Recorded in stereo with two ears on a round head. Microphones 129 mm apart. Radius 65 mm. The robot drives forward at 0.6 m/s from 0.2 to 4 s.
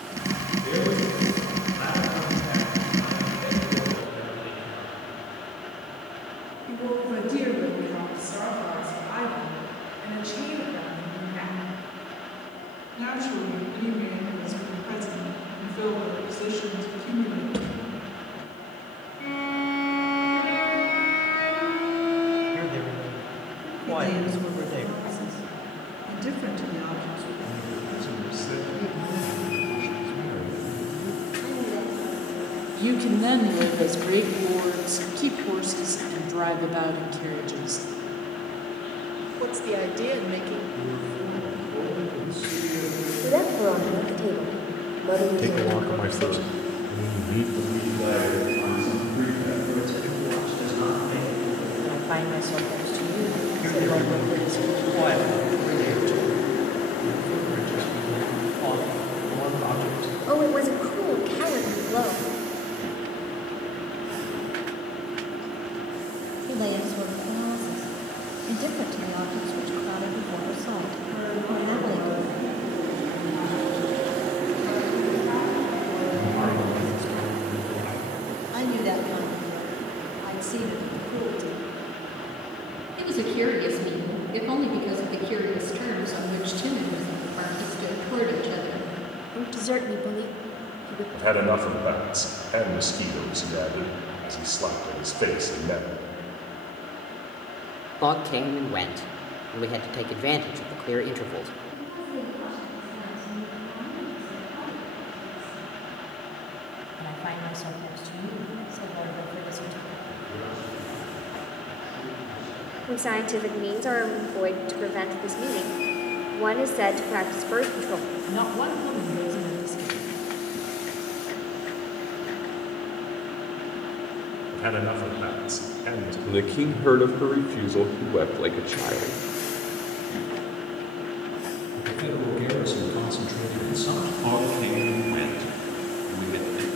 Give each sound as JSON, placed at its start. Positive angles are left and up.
{"t": 0.6, "sound": "a man speaking", "side_deg": 15, "distance_m": 7.5}
{"t": 6.7, "sound": "a woman speaking", "side_deg": -10, "distance_m": 7.5}
{"t": 12.9, "sound": "a woman speaking", "side_deg": 25, "distance_m": 5.0}
{"t": 17.5, "sound": "a thud", "side_deg": -40, "distance_m": 3.0}
{"t": 19.2, "sound": "a violin", "side_deg": 10, "distance_m": 8.5}
{"t": 22.5, "sound": "a man speaking", "side_deg": -10, "distance_m": 1.3}
{"t": 23.9, "sound": "a woman speaking", "side_deg": -80, "distance_m": 3.5}
{"t": 27.4, "sound": "a man speaking", "side_deg": 40, "distance_m": 4.0}
{"t": 31.4, "sound": "a woman speaking", "side_deg": -5, "distance_m": 7.5}
{"t": 32.8, "sound": "a woman speaking", "side_deg": -30, "distance_m": 1.0}
{"t": 39.4, "sound": "a woman speaking", "side_deg": -50, "distance_m": 1.3}
{"t": 40.7, "sound": "a man speaking", "side_deg": -75, "distance_m": 4.0}
{"t": 43.2, "sound": "a woman speaking", "side_deg": -20, "distance_m": 2.0}
{"t": 45.4, "sound": "a man speaking", "side_deg": 20, "distance_m": 0.7}
{"t": 47.5, "sound": "a man speaking", "side_deg": -20, "distance_m": 6.5}
{"t": 49.7, "sound": "a man speaking", "side_deg": -40, "distance_m": 5.5}
{"t": 51.8, "sound": "a woman speaking", "side_deg": -20, "distance_m": 1.9}
{"t": 53.6, "sound": "a man speaking", "side_deg": 15, "distance_m": 3.5}
{"t": 60.3, "sound": "a woman speaking", "side_deg": 5, "distance_m": 2.0}
{"t": 66.5, "sound": "a woman speaking", "side_deg": -30, "distance_m": 1.8}
{"t": 71.1, "sound": "a woman speaking", "side_deg": 5, "distance_m": 4.5}
{"t": 76.1, "sound": "a man speaking", "side_deg": -60, "distance_m": 3.5}
{"t": 78.5, "sound": "a woman speaking", "side_deg": -65, "distance_m": 2.0}
{"t": 83.0, "sound": "a woman speaking", "side_deg": -40, "distance_m": 4.0}
{"t": 89.3, "sound": "a woman speaking", "side_deg": 30, "distance_m": 1.0}
{"t": 91.1, "sound": "a man speaking", "side_deg": -35, "distance_m": 1.9}
{"t": 98.0, "sound": "a man speaking", "side_deg": 20, "distance_m": 0.7}
{"t": 101.7, "sound": "a woman speaking", "side_deg": -20, "distance_m": 6.5}
{"t": 107.0, "sound": "a woman speaking", "side_deg": 45, "distance_m": 3.0}
{"t": 110.1, "sound": "a man speaking", "side_deg": 20, "distance_m": 5.5}
{"t": 112.9, "sound": "a woman speaking", "side_deg": -5, "distance_m": 0.8}
{"t": 118.3, "sound": "a woman speaking", "side_deg": 45, "distance_m": 1.4}
{"t": 124.5, "sound": "a man speaking", "side_deg": -55, "distance_m": 2.0}
{"t": 126.2, "sound": "a man speaking", "side_deg": 15, "distance_m": 0.8}
{"t": 131.8, "sound": "a man speaking", "side_deg": 35, "distance_m": 4.0}
{"t": 134.2, "sound": "a man speaking", "side_deg": -55, "distance_m": 3.0}